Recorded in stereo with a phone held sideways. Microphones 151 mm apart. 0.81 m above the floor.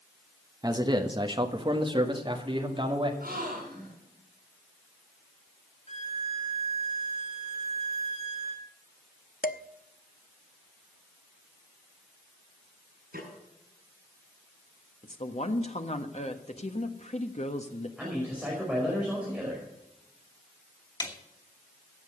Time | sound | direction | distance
0.6 | a man speaking | 25° right (ahead or behind) | 1.1 m
3.2 | a gasp | 75° right (ahead or behind) | 7 m
5.9 | a violin | 45° left (ahead or behind) | 2 m
9.4 | dishes clattering | 70° left (ahead or behind) | 0.7 m
13.1 | a snare drum | 80° right | 8 m
15.0 | a woman speaking | 45° left (ahead or behind) | 1.2 m
18.0 | a man speaking | 10° right (ahead or behind) | 4.5 m
21.0 | a snare drum | 25° left (ahead or behind) | 2.5 m